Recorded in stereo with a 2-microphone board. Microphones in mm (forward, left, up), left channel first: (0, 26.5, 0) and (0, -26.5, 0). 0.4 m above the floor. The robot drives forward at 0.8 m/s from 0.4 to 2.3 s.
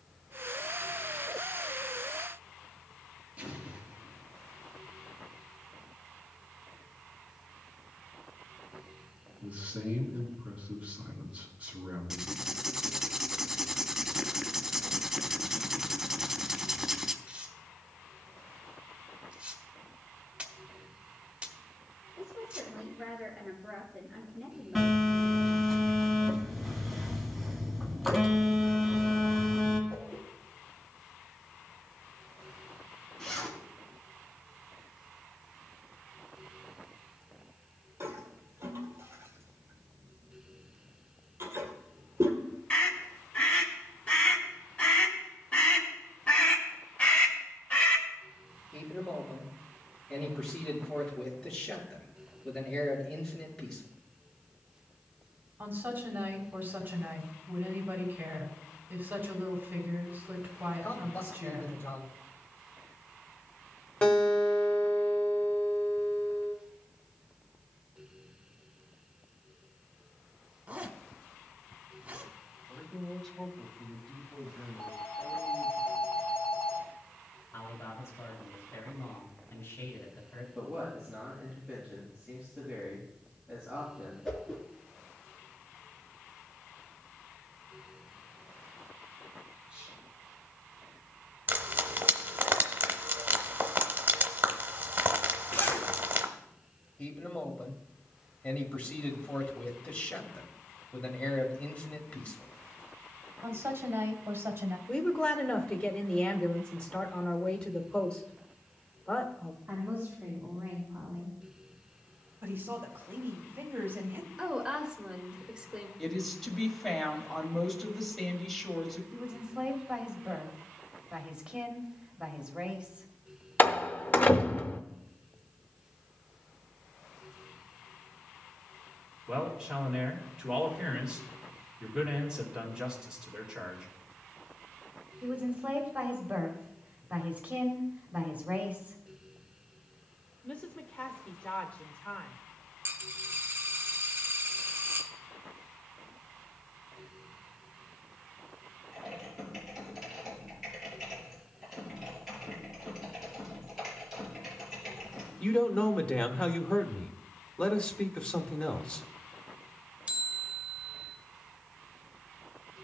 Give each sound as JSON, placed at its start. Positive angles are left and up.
{"t": 3.4, "sound": "an explosion", "side_deg": -25, "distance_m": 3.5}
{"t": 9.4, "sound": "a man speaking", "side_deg": -20, "distance_m": 3.5}
{"t": 12.1, "sound": "writing", "side_deg": -10, "distance_m": 0.6}
{"t": 17.3, "sound": "tearing paper", "side_deg": -20, "distance_m": 1.0}
{"t": 22.2, "sound": "a woman speaking", "side_deg": 0, "distance_m": 5.5}
{"t": 24.8, "sound": "a phone buzzing", "side_deg": 5, "distance_m": 1.8}
{"t": 29.9, "sound": "a whoosh", "side_deg": 25, "distance_m": 2.5}
{"t": 33.2, "sound": "a zipper", "side_deg": 15, "distance_m": 2.5}
{"t": 38.0, "sound": "a toilet flushing", "side_deg": -55, "distance_m": 1.9}
{"t": 42.7, "sound": "a scream", "side_deg": 30, "distance_m": 1.7}
{"t": 48.7, "sound": "a man speaking", "side_deg": 15, "distance_m": 5.5}
{"t": 55.6, "sound": "a woman speaking", "side_deg": -40, "distance_m": 3.5}
{"t": 60.8, "sound": "a man speaking", "side_deg": 45, "distance_m": 3.0}
{"t": 64.0, "sound": "a guitar", "side_deg": 25, "distance_m": 1.8}
{"t": 70.7, "sound": "a zipper", "side_deg": -30, "distance_m": 1.2}
{"t": 72.7, "sound": "a man speaking", "side_deg": 10, "distance_m": 2.0}
{"t": 74.8, "sound": "a phone ringing", "side_deg": 45, "distance_m": 1.8}
{"t": 77.5, "sound": "a man speaking", "side_deg": 65, "distance_m": 2.5}
{"t": 80.5, "sound": "a man speaking", "side_deg": 0, "distance_m": 6.0}
{"t": 84.2, "sound": "a whoosh", "side_deg": 15, "distance_m": 2.5}
{"t": 89.7, "sound": "whispering", "side_deg": -10, "distance_m": 6.0}
{"t": 91.5, "sound": "frying", "side_deg": -40, "distance_m": 0.8}
{"t": 95.5, "sound": "a zipper", "side_deg": 50, "distance_m": 3.5}
{"t": 97.0, "sound": "a man speaking", "side_deg": 30, "distance_m": 1.7}
{"t": 103.4, "sound": "a woman speaking", "side_deg": -55, "distance_m": 1.8}
{"t": 104.9, "sound": "a woman speaking", "side_deg": 25, "distance_m": 1.1}
{"t": 109.7, "sound": "a woman speaking", "side_deg": -25, "distance_m": 3.5}
{"t": 112.4, "sound": "a woman speaking", "side_deg": -45, "distance_m": 2.5}
{"t": 114.4, "sound": "a woman speaking", "side_deg": -15, "distance_m": 1.7}
{"t": 116.0, "sound": "a woman speaking", "side_deg": 5, "distance_m": 1.9}
{"t": 119.1, "sound": "a woman speaking", "side_deg": -15, "distance_m": 1.7}
{"t": 123.6, "sound": "a door slam", "side_deg": 35, "distance_m": 0.6}
{"t": 129.3, "sound": "a man speaking", "side_deg": -15, "distance_m": 3.5}
{"t": 135.2, "sound": "a woman speaking", "side_deg": -30, "distance_m": 1.9}
{"t": 140.4, "sound": "a woman speaking", "side_deg": 25, "distance_m": 0.9}
{"t": 142.8, "sound": "a dropped coin", "side_deg": -50, "distance_m": 0.9}
{"t": 148.9, "sound": "typing on a keyboard", "side_deg": 0, "distance_m": 5.5}
{"t": 155.4, "sound": "a man speaking", "side_deg": 25, "distance_m": 0.9}
{"t": 160.1, "sound": "a bell", "side_deg": -20, "distance_m": 0.7}